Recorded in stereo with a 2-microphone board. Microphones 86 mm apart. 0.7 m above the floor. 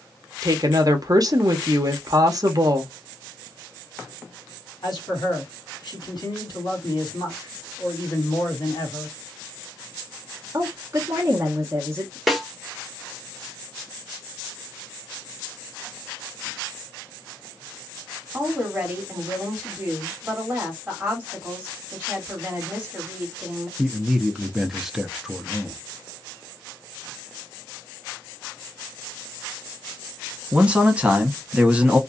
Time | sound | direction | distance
0.4 | a woman speaking | 45° right (ahead or behind) | 0.8 m
4.8 | a man speaking | 55° left (ahead or behind) | 1.7 m
10.5 | a woman speaking | 30° right (ahead or behind) | 0.8 m
12.3 | a snare drum | centre (ahead or behind) | 0.6 m
18.3 | a woman speaking | 10° right (ahead or behind) | 1.7 m
23.8 | a man speaking | 5° right (ahead or behind) | 0.5 m
30.5 | a man speaking | 15° right (ahead or behind) | 0.8 m